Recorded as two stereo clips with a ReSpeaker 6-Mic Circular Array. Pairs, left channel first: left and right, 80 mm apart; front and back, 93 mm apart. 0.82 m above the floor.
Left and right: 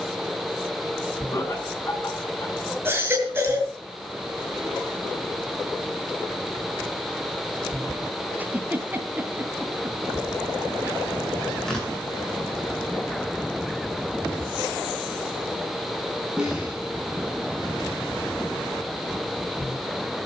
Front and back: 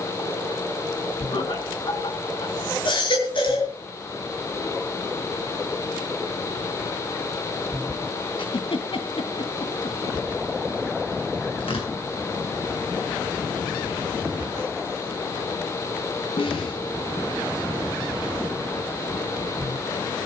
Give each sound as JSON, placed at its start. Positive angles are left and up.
{"t": 1.3, "sound": "laughter", "azimuth_deg": 30, "distance_m": 6.5}
{"t": 2.9, "sound": "a baby crying", "azimuth_deg": -25, "distance_m": 7.0}
{"t": 8.4, "sound": "a giggle", "azimuth_deg": -20, "distance_m": 2.5}
{"t": 11.6, "sound": "tearing paper", "azimuth_deg": 5, "distance_m": 9.5}
{"t": 16.4, "sound": "a snare drum", "azimuth_deg": -10, "distance_m": 8.5}